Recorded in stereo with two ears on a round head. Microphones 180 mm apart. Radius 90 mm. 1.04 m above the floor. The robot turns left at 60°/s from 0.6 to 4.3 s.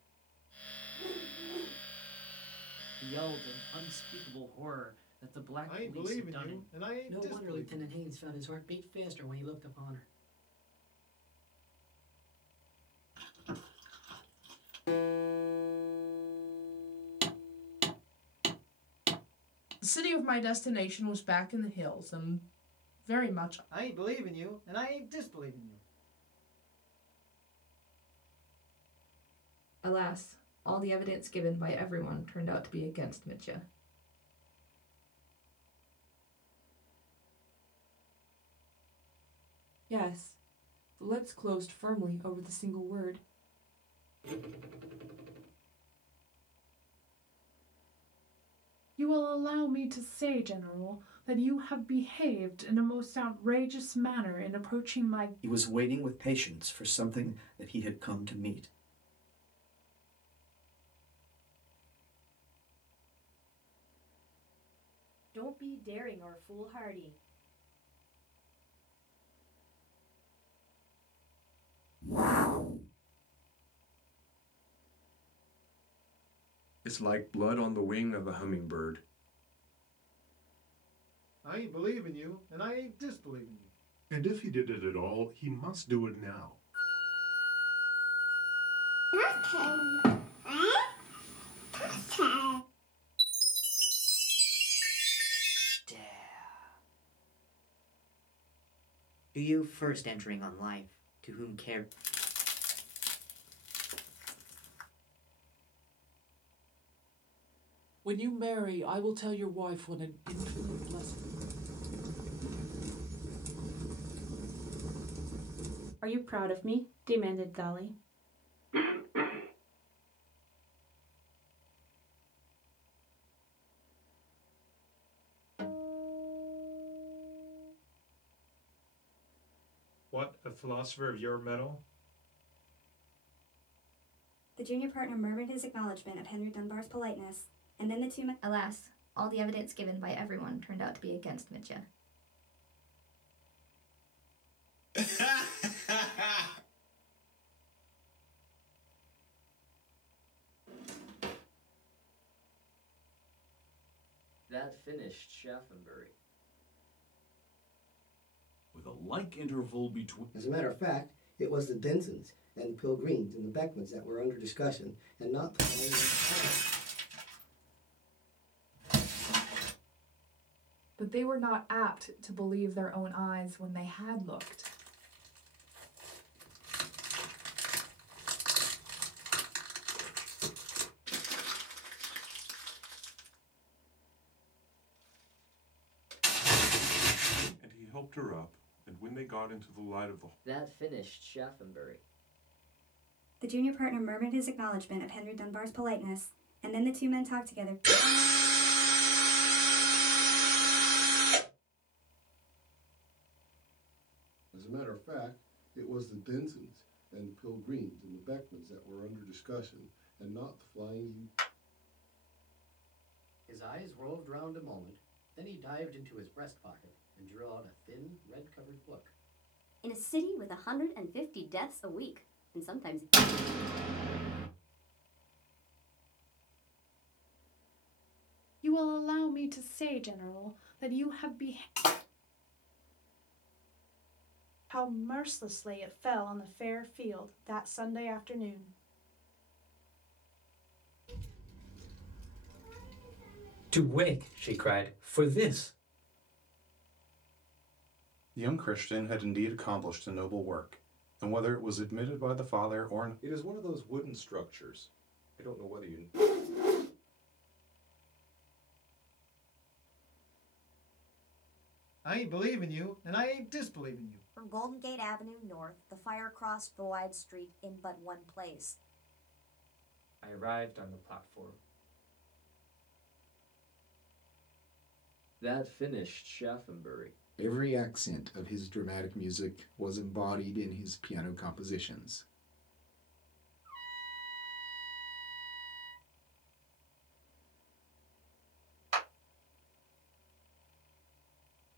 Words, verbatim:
He yelled in unspeakable horror that the black I ain't police had done you, it. And I ain't no wonder Lieutenant Haynes felt his heart beat faster when he looked upon her. The city of my destination was back in the hills, and very much... I ain't believing you, and I ain't disbelieving you. Alas, all the evidence given by everyone turned out to be against Mitya. Yes, the lips closed firmly over the single word. You will allow me to say, General, that you have behaved in a most outrageous manner in approaching my... He was waiting with patience for something that he had come to meet. Don't be daring or foolhardy. It's like blood on the wing of a hummingbird. I ain't believing you, and I ain't disbelieving you. And if he did it at all, he must do it now. To you first entering on life, to whom care... When you marry, I will tell your wife what an infinite blessing. Are you proud of me? Demanded Thali. What, a philosopher of your mettle? The junior partner murmured his acknowledgement of Henry Dunbar's politeness, and then the two men... Alas, all the evidence given by everyone turned out to be against Mitya. That finished Shaphambury. With a like interval between... As a matter of fact, it was the Bensons and Pilgrims and the Beckmans that were under discussion, and not the... But they were not apt to believe their own eyes when they had looked. And he helped her up, and when they got into the light of the... That finished Shaphambury. The junior partner murmured his acknowledgement of Henry Dunbar's politeness, and then the two men talked together. As a matter of fact, it was the Bensons and the Pilgrims and the Beckmans that were under discussion, and not the Flying... His eyes roved round a moment, then he dived into his breast pocket and drew out a thin, red-covered book. In a city with one hundred fifty deaths a week, and sometimes... You will allow me to say, General, that you have behaved... How mercilessly it fell on the fair field that Sunday afternoon. To wake, she cried, for this. The young Christian had indeed accomplished a noble work, and whether it was admitted by the father or not... It is one of those wooden structures. I don't know whether you... I ain't believing you, and I ain't disbelieving you. From Golden Gate Avenue north, the fire crossed the wide street in but one place. I arrived on the platform. That finished Shaphambury. Every accent of his dramatic music was embodied in his piano compositions.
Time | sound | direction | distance
0.9 | a whoosh | 120° right | 0.9 m
3.0 | a man speaking | 15° right | 1.1 m
5.7 | a man speaking | 35° left (ahead or behind) | 0.6 m
7.1 | a man speaking | 70° right (ahead or behind) | 1.2 m
13.2 | chewing | 45° right (ahead or behind) | 1.4 m
14.9 | a guitar | 55° left (ahead or behind) | 0.5 m
17.2 | hammering | 30° right (ahead or behind) | 0.7 m
19.8 | a woman speaking | 55° left (ahead or behind) | 0.6 m
23.7 | a man speaking | 65° right (ahead or behind) | 0.9 m
29.8 | a woman speaking | 55° left (ahead or behind) | 0.8 m
39.9 | a woman speaking | 50° right (ahead or behind) | 0.8 m
44.2 | cutlery clinking | 80° right | 1.1 m
49.0 | a woman speaking | 55° right (ahead or behind) | 0.7 m
55.4 | a man speaking | 30° right (ahead or behind) | 1.0 m
65.3 | a woman speaking | 10° right (ahead or behind) | 0.8 m
72.0 | a whoosh | 75° left (ahead or behind) | 0.7 m
76.8 | a man speaking | 65° left (ahead or behind) | 0.6 m
81.4 | a man speaking | 50° right (ahead or behind) | 0.8 m
84.1 | a man speaking | 60° right (ahead or behind) | 0.9 m
86.7 | a flute | 25° right (ahead or behind) | 1.5 m
89.1 | a child speaking | 5° left (ahead or behind) | 0.7 m
93.2 | a chime | 50° right (ahead or behind) | 1.5 m
95.9 | whispering | 5° right (ahead or behind) | 1.0 m
99.3 | a man speaking | 40° left (ahead or behind) | 0.7 m
101.9 | a crack | 60° left (ahead or behind) | 0.6 m
108.0 | a woman speaking | 25° right (ahead or behind) | 0.6 m
110.3 | a crack | 15° right (ahead or behind) | 0.6 m
116.0 | a woman speaking | 10° right (ahead or behind) | 0.7 m
118.7 | a cough | 80° right | 1.5 m
125.6 | a guitar | 35° right (ahead or behind) | 1.4 m
130.1 | a man speaking | 35° left (ahead or behind) | 0.8 m
134.6 | a woman speaking | 25° left (ahead or behind) | 0.8 m
138.4 | a woman speaking | 75° right (ahead or behind) | 0.9 m
144.9 | laughter | 40° left (ahead or behind) | 1.0 m
150.7 | a drawer | 35° right (ahead or behind) | 0.6 m
154.5 | a man speaking | 60° right (ahead or behind) | 1.7 m
158.7 | a man speaking | 30° left (ahead or behind) | 0.7 m
160.3 | a man speaking | 45° left (ahead or behind) | 1.0 m
165.6 | breaking glass | 35° right (ahead or behind) | 1.9 m
171.0 | a woman speaking | 25° right (ahead or behind) | 1.3 m
174.4 | tearing paper | 40° right (ahead or behind) | 1.7 m
181.1 | crumpling | 35° right (ahead or behind) | 1.3 m
186.2 | crumpling | centre (ahead or behind) | 1.0 m
187.6 | a man speaking | 30° right (ahead or behind) | 1.5 m
190.4 | a man speaking | 60° right (ahead or behind) | 1.2 m
193.4 | a woman speaking | 45° right (ahead or behind) | 1.2 m
197.8 | a drill | 35° right (ahead or behind) | 1.6 m
204.5 | a man speaking | 55° right (ahead or behind) | 1.3 m
211.4 | a clap | 50° left (ahead or behind) | 0.9 m
213.5 | a man speaking | 50° right (ahead or behind) | 1.6 m
219.8 | a woman speaking | 15° left (ahead or behind) | 0.7 m
223.1 | a door slam | 20° right (ahead or behind) | 1.2 m
228.6 | a woman speaking | 35° left (ahead or behind) | 0.5 m
231.8 | a splash | 40° left (ahead or behind) | 0.6 m
234.7 | a woman speaking | 5° right (ahead or behind) | 0.7 m
241.1 | a child speaking | 40° right (ahead or behind) | 1.7 m
243.7 | a man speaking | 35° right (ahead or behind) | 1.5 m
248.4 | a man speaking | 25° right (ahead or behind) | 0.6 m
253.2 | a man speaking | 20° right (ahead or behind) | 0.8 m
256.1 | a whoosh | 35° right (ahead or behind) | 1.5 m
262.1 | a man speaking | 45° left (ahead or behind) | 0.6 m
264.4 | a woman speaking | 15° left (ahead or behind) | 0.6 m
270.2 | a man speaking | 60° right (ahead or behind) | 1.5 m
275.4 | a man speaking | 30° right (ahead or behind) | 1.8 m
277.4 | a man speaking | 25° left (ahead or behind) | 0.6 m
283.6 | a trumpet | 65° right (ahead or behind) | 1.1 m
288.9 | a clap | 35° right (ahead or behind) | 1.6 m